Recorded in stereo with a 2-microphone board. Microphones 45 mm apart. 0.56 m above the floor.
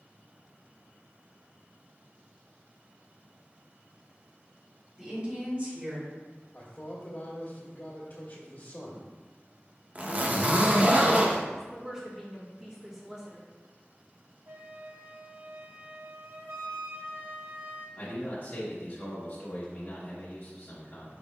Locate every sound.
5.0 s a woman speaking: 15° right (ahead or behind), 1.2 m; by 6.1 s 45° right (ahead or behind), 1.4 m
6.5 s a man speaking: 50° left (ahead or behind), 1.4 m
9.9 s a zipper: 35° right (ahead or behind), 0.6 m
11.5 s a woman speaking: 10° right (ahead or behind), 1.2 m
14.5 s a flute: 70° right (ahead or behind), 0.9 m
18.0 s a man speaking: 35° left (ahead or behind), 1.3 m